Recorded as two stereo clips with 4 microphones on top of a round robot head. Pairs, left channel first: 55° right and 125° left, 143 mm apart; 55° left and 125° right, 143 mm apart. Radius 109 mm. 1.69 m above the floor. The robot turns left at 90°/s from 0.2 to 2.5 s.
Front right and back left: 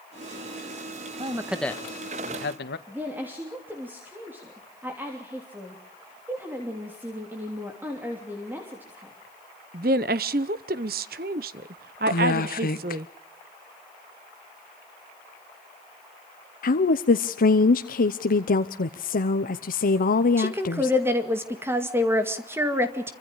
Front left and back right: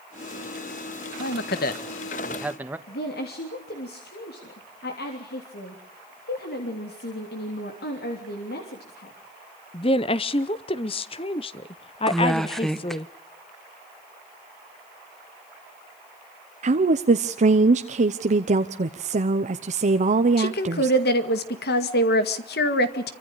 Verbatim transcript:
I'm a cadet. You have been rep- Then, as she looked at me strangely, I added hastily, "You haven't been receiving any more unearthly messages, have you?" Then, as she looked at me strangely, I Graphic. added hastily, "How was this strange case to be dealt with so as to save all the she actors?" She concluded that it was because they were of secure reputation.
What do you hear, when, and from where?
1.2 s a man speaking: 70° left, 1.5 m; by 2.8 s 45° right, 1.5 m
2.9 s a woman speaking: 50° left, 3 m
9.7 s a woman speaking: 105° left, 0.6 m
12.1 s a woman speaking: 35° right, 1.7 m
16.6 s a woman speaking: 85° right, 0.9 m
20.4 s a woman speaking: 50° left, 2 m